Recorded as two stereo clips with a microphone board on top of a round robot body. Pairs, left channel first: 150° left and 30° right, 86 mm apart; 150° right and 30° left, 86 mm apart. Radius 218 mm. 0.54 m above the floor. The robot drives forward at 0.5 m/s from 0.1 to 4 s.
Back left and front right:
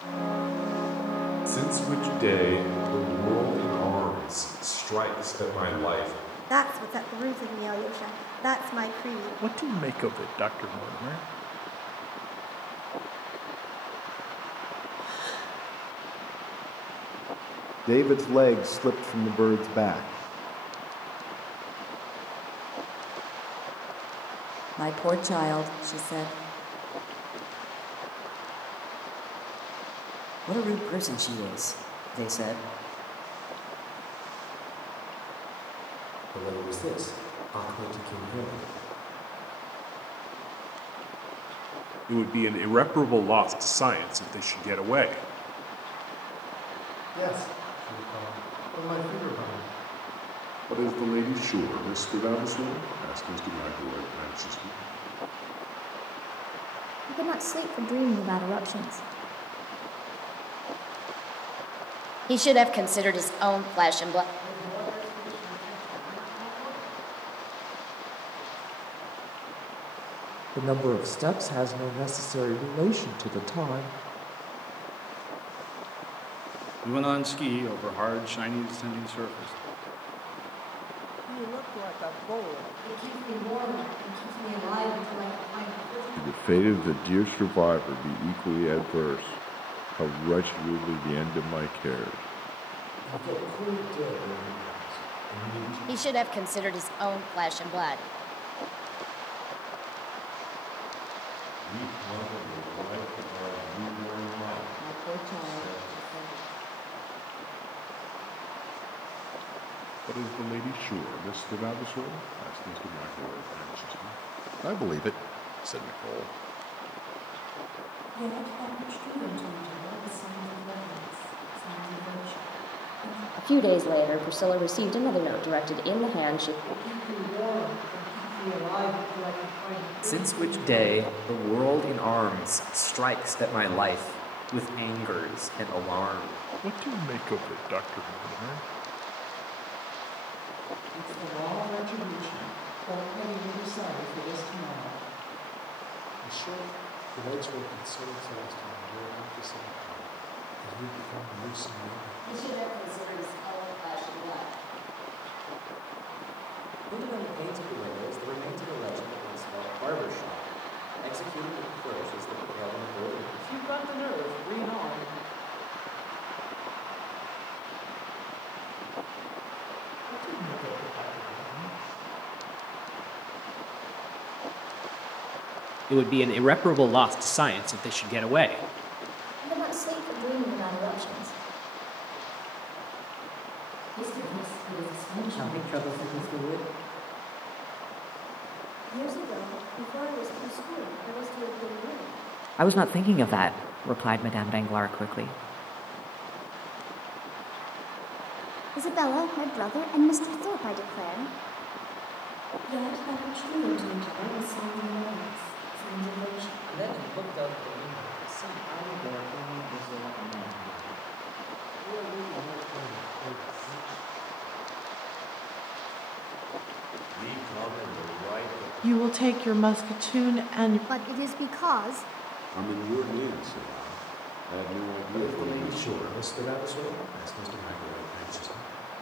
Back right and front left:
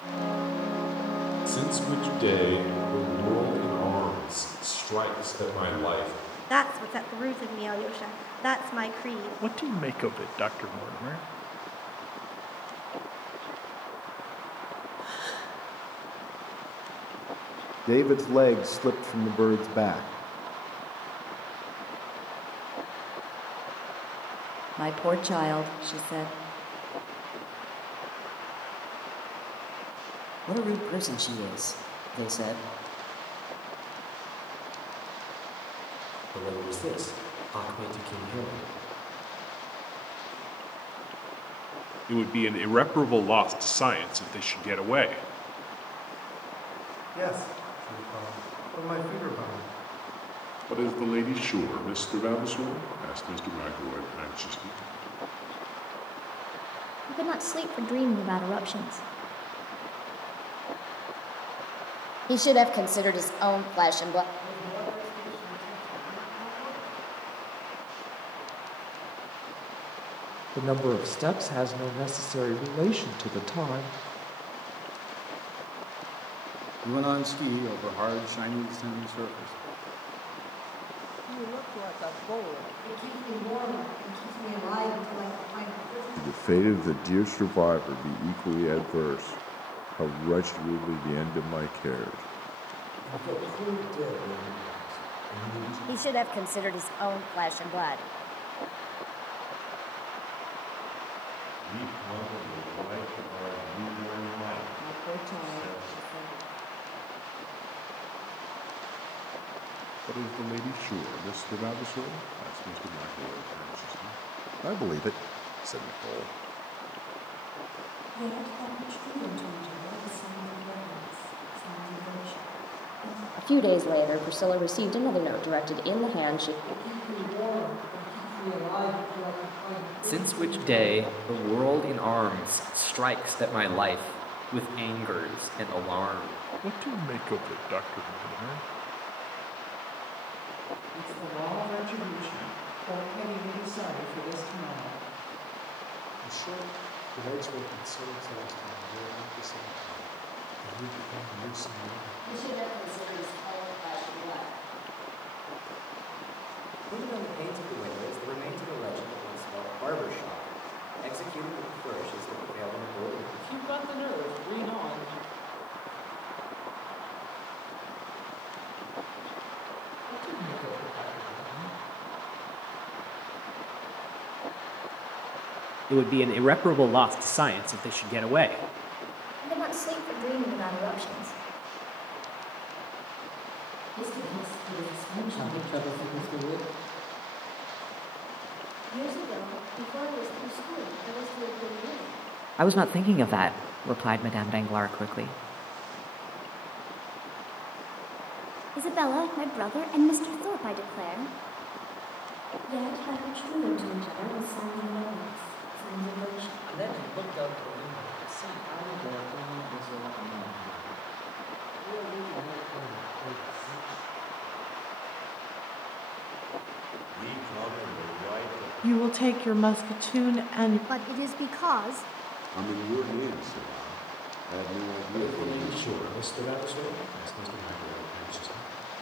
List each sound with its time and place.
1.5 s a man speaking: 145° right, 2 m; by 6.1 s 160° right, 3 m
6.5 s a woman speaking: 70° right, 1.5 m
9.4 s a man speaking: 80° right, 0.7 m
15.0 s a gasp: 125° left, 5.5 m
17.9 s a man speaking: straight behind, 0.9 m
24.8 s a woman speaking: 105° left, 1.5 m
30.5 s a man speaking: 170° right, 1.6 m
36.3 s a man speaking: 120° left, 3.5 m
42.1 s a man speaking: 75° right, 1.0 m
47.1 s a man speaking: 145° left, 3.5 m
50.7 s a man speaking: 70° right, 1.9 m
57.1 s a woman speaking: 45° right, 1.3 m
62.3 s a woman speaking: 115° right, 1.2 m
64.3 s a man speaking: 110° right, 5.5 m
70.5 s a woman speaking: 40° right, 1.2 m
76.8 s a man speaking: 60° left, 1.4 m
81.3 s a woman speaking: 170° right, 1.3 m
82.8 s a woman speaking: 95° right, 8.5 m
86.2 s a man speaking: 160° right, 0.7 m
93.0 s a man speaking: 160° left, 4 m
95.9 s a woman speaking: 115° right, 0.7 m
101.6 s a man speaking: 145° left, 6 m
104.8 s a woman speaking: 135° right, 1.7 m
110.1 s a man speaking: 80° left, 1.0 m
114.6 s a man speaking: 45° left, 0.6 m
118.2 s a woman speaking: 145° right, 4 m
123.4 s a woman speaking: straight behind, 1.3 m
126.6 s a woman speaking: 130° right, 3 m
130.0 s a man speaking: 100° left, 1.6 m
136.6 s a man speaking: 10° left, 0.9 m
140.9 s a woman speaking: 150° left, 6.5 m
146.2 s a man speaking: 170° left, 2 m
152.2 s a woman speaking: 170° right, 8 m
156.9 s a man speaking: 85° right, 3 m
163.3 s a woman speaking: 160° right, 2.5 m
170.1 s a man speaking: 115° left, 6.5 m
175.9 s a man speaking: 65° left, 0.8 m
179.4 s a woman speaking: 75° right, 3 m
184.0 s a woman speaking: 175° right, 7 m
185.3 s a man speaking: 150° right, 1.7 m
188.9 s a woman speaking: 110° left, 3.5 m
192.6 s a man speaking: 90° left, 1.0 m
198.8 s a woman speaking: 100° left, 1.4 m
202.7 s a woman speaking: 135° left, 3.5 m
206.7 s a man speaking: 85° right, 3 m
208.7 s a man speaking: 75° left, 2.5 m
211.8 s a man speaking: 130° right, 2 m
217.1 s a man speaking: 85° left, 3 m
218.8 s a woman speaking: 95° right, 1.1 m
220.9 s a woman speaking: 5° right, 0.9 m
222.5 s a man speaking: 5° right, 1.5 m
225.1 s a man speaking: 165° right, 3 m